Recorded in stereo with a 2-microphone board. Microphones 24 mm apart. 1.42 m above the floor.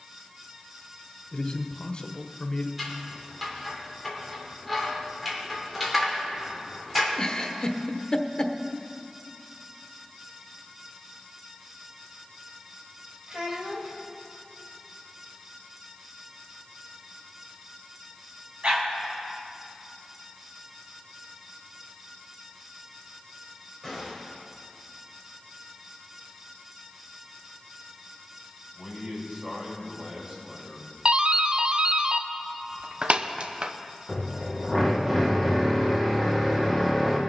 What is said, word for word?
It is impossible for me to When he had signed the last letter,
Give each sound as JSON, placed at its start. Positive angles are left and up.
{"t": 1.3, "sound": "a man speaking", "side_deg": 35, "distance_m": 1.0}
{"t": 2.8, "sound": "scissors", "side_deg": -5, "distance_m": 3.0}
{"t": 7.2, "sound": "a giggle", "side_deg": 30, "distance_m": 0.9}
{"t": 13.3, "sound": "a child speaking", "side_deg": -40, "distance_m": 3.5}
{"t": 18.6, "sound": "a dog barking", "side_deg": -50, "distance_m": 3.0}
{"t": 23.8, "sound": "a gunshot", "side_deg": 0, "distance_m": 4.5}
{"t": 28.8, "sound": "a man speaking", "side_deg": -35, "distance_m": 5.5}
{"t": 31.1, "sound": "a doorbell", "side_deg": -45, "distance_m": 0.6}
{"t": 34.1, "sound": "a drill", "side_deg": -5, "distance_m": 2.0}